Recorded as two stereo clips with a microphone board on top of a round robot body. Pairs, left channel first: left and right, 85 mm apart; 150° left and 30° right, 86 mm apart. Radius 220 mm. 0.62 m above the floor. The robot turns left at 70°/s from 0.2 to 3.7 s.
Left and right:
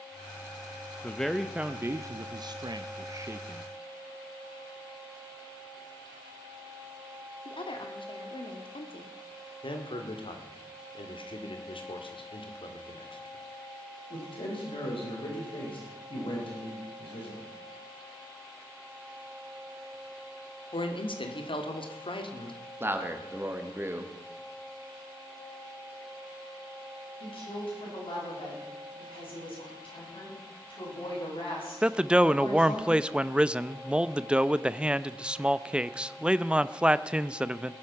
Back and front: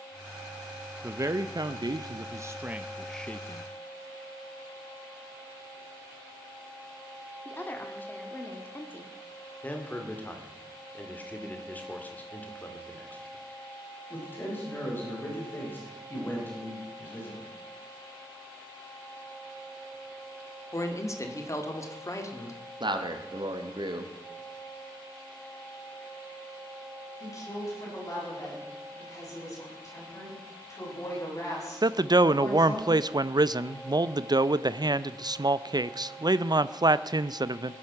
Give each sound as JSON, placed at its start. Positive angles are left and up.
{"t": 1.0, "sound": "a man speaking", "azimuth_deg": 20, "distance_m": 0.9}
{"t": 7.5, "sound": "a woman speaking", "azimuth_deg": 80, "distance_m": 2.0}
{"t": 9.6, "sound": "a man speaking", "azimuth_deg": 75, "distance_m": 2.5}
{"t": 14.1, "sound": "a man speaking", "azimuth_deg": 85, "distance_m": 4.0}
{"t": 20.7, "sound": "a man speaking", "azimuth_deg": 95, "distance_m": 2.0}
{"t": 22.8, "sound": "a man speaking", "azimuth_deg": -30, "distance_m": 1.9}
{"t": 27.2, "sound": "a woman speaking", "azimuth_deg": 100, "distance_m": 8.0}
{"t": 31.8, "sound": "a man speaking", "azimuth_deg": -15, "distance_m": 0.7}